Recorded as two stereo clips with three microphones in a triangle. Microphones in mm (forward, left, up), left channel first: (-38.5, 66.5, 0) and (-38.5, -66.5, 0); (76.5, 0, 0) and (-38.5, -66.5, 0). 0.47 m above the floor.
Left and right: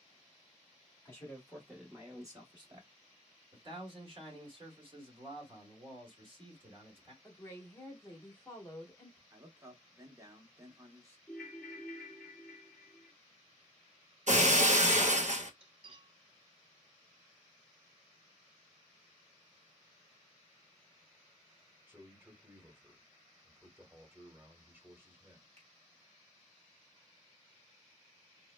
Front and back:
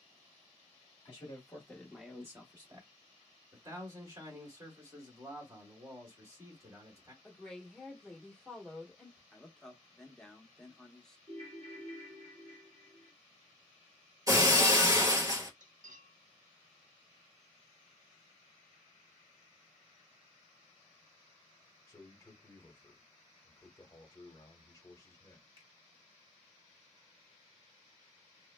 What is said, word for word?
I should have forfeited my own self-respect. The thousand shining surfaces of lava on the walls received it on its path. A gray-haired lady followed and... I looked up, then down, then on his... So you took leave of her, and put the halter around his horse's neck.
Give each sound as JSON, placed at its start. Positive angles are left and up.
{"t": 1.1, "sound": "a man speaking", "azimuth_deg": 35, "distance_m": 1.1}
{"t": 3.5, "sound": "a man speaking", "azimuth_deg": -100, "distance_m": 1.7}
{"t": 7.2, "sound": "a woman speaking", "azimuth_deg": 110, "distance_m": 1.0}
{"t": 9.3, "sound": "a man speaking", "azimuth_deg": -50, "distance_m": 0.8}
{"t": 11.3, "sound": "a ringtone", "azimuth_deg": 175, "distance_m": 0.8}
{"t": 14.3, "sound": "breaking glass", "azimuth_deg": -90, "distance_m": 0.8}
{"t": 15.6, "sound": "cutlery clinking", "azimuth_deg": -135, "distance_m": 0.8}
{"t": 21.9, "sound": "a man speaking", "azimuth_deg": -25, "distance_m": 1.1}
{"t": 25.6, "sound": "a finger snap", "azimuth_deg": -110, "distance_m": 1.2}